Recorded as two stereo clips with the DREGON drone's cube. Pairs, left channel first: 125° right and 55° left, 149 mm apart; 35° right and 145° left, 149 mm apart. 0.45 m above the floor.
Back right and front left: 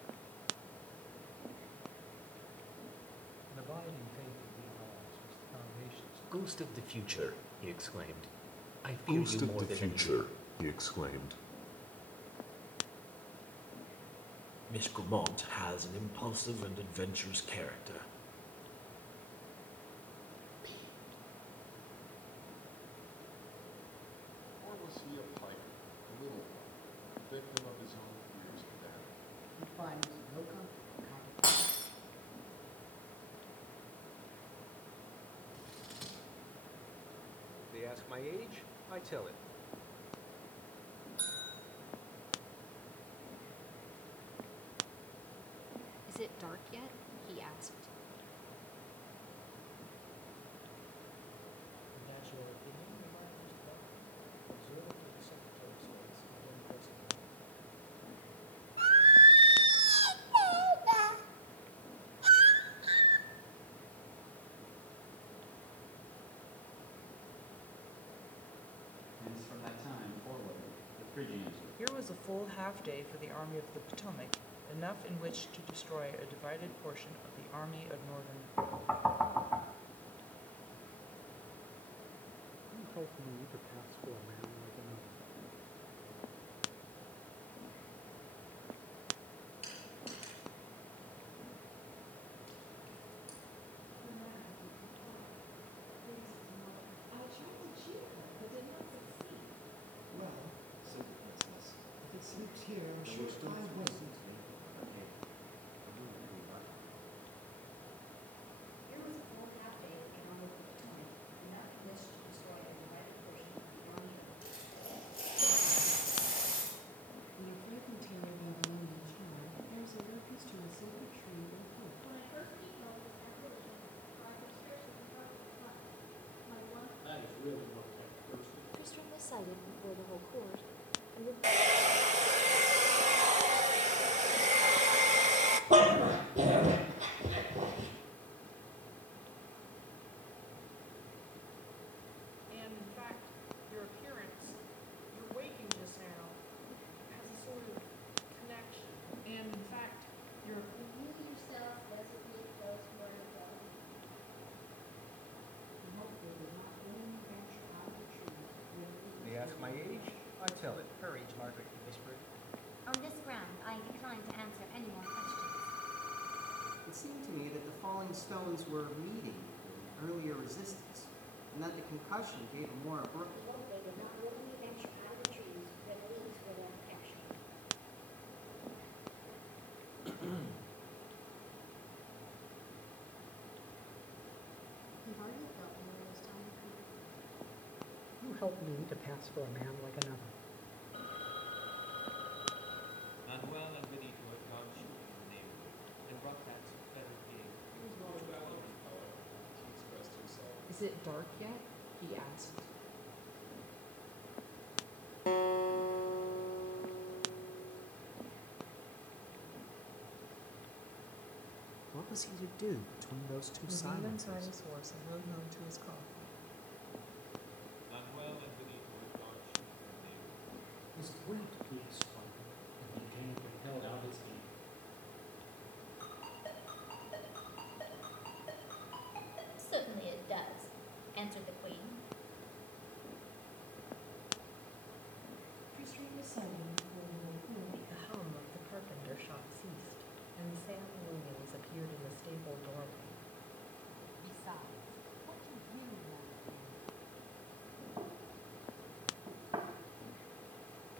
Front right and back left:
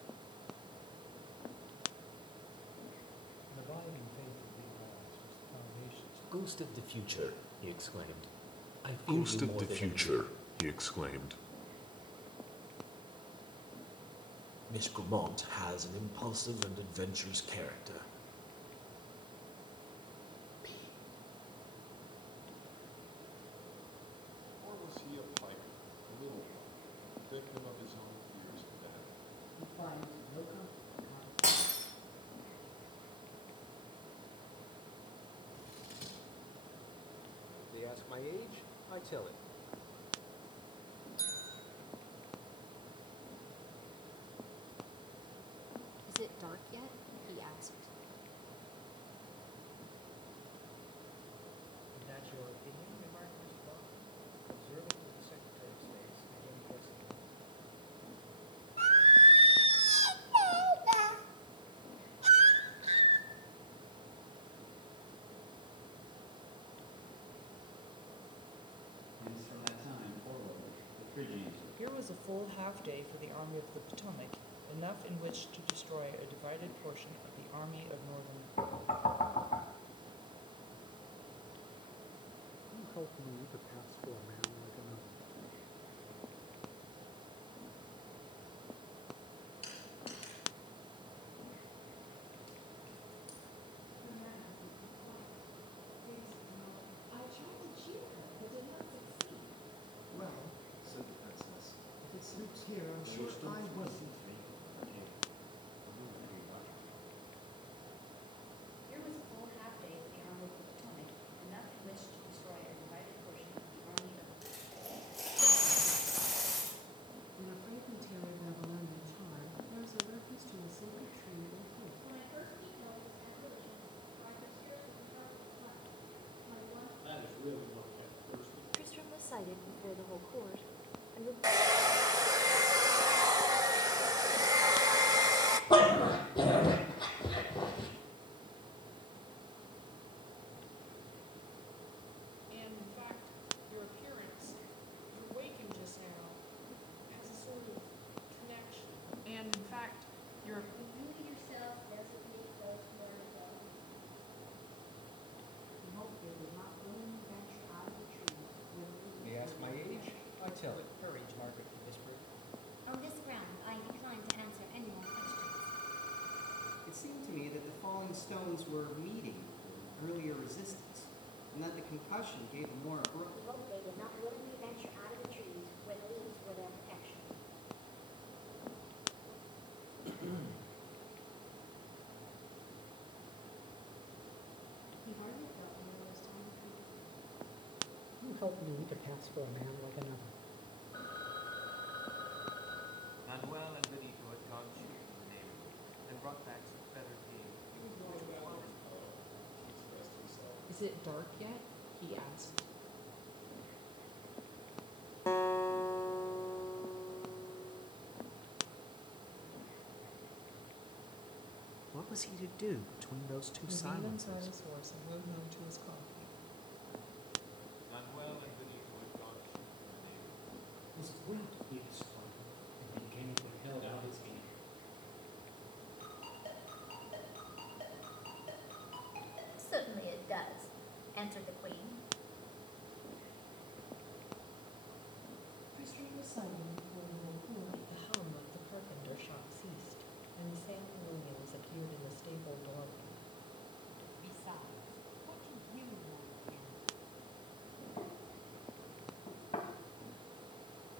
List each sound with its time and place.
3.5 s a man speaking: 25° right, 2.5 m
6.3 s a man speaking: 135° left, 1.4 m
9.1 s a man speaking: 130° right, 1.0 m
14.7 s a man speaking: 175° left, 1.2 m
20.6 s whispering: 15° left, 1.0 m
24.6 s a man speaking: 175° right, 2.5 m
29.6 s a man speaking: 35° right, 3.5 m
31.4 s breaking glass: straight behind, 3 m
35.5 s scissors: 35° right, 6.5 m
37.7 s a man speaking: 25° right, 0.9 m
41.2 s a bell: 45° right, 3 m
46.1 s a woman speaking: 135° left, 0.8 m
52.0 s a man speaking: 140° right, 1.9 m
58.8 s singing: 105° left, 0.6 m
69.2 s a man speaking: 150° left, 3.5 m
71.8 s a woman speaking: 155° left, 1.2 m
78.6 s knocking: 45° right, 2 m
82.7 s a man speaking: 5° left, 0.7 m
89.6 s crushing: 80° right, 7 m
94.0 s a woman speaking: 60° right, 7.5 m
97.1 s a woman speaking: 100° left, 5 m
100.1 s a man speaking: 25° left, 4.5 m
103.1 s a man speaking: 110° left, 5 m
108.9 s a woman speaking: 130° right, 10 m
114.4 s a dropped coin: 125° right, 7 m
117.4 s a woman speaking: 145° right, 4 m
122.0 s a woman speaking: straight behind, 3.5 m
127.0 s a man speaking: 175° right, 7 m
128.8 s a woman speaking: 105° right, 1.5 m
131.4 s a hair dryer: 85° left, 0.8 m
135.7 s a dog barking: 20° left, 4 m
142.5 s a woman speaking: 130° left, 2.0 m
149.2 s a woman speaking: 130° right, 2.5 m
150.8 s a woman speaking: 175° left, 7.5 m
155.8 s a woman speaking: 70° left, 3.5 m
159.2 s a man speaking: 20° right, 2 m
161.0 s a man speaking: 25° right, 2 m
162.9 s a woman speaking: 155° left, 3 m
165.0 s a phone ringing: 25° right, 2 m
166.9 s a man speaking: 10° right, 3 m
173.3 s a woman speaking: 55° left, 9 m
180.1 s throat clearing: 145° left, 2 m
185.1 s a woman speaking: 65° right, 3 m
188.2 s a man speaking: 155° left, 1.4 m
190.9 s a phone ringing: 95° right, 1.8 m
193.2 s a man speaking: 145° right, 2.5 m
197.7 s a man speaking: 35° right, 6.5 m
200.7 s a woman speaking: 115° left, 1.2 m
205.3 s a guitar: 105° right, 0.5 m
211.9 s a man speaking: 110° right, 0.8 m
213.7 s a woman speaking: 120° left, 1.7 m
217.9 s a man speaking: 20° left, 3 m
220.9 s a man speaking: straight behind, 8 m
226.0 s a ringtone: 160° left, 6.5 m
229.6 s a woman speaking: 100° right, 2 m
235.7 s a woman speaking: 90° left, 8 m
237.9 s a woman speaking: 15° right, 2 m
244.2 s a woman speaking: 115° left, 2.5 m
248.0 s knocking: straight ahead, 2.5 m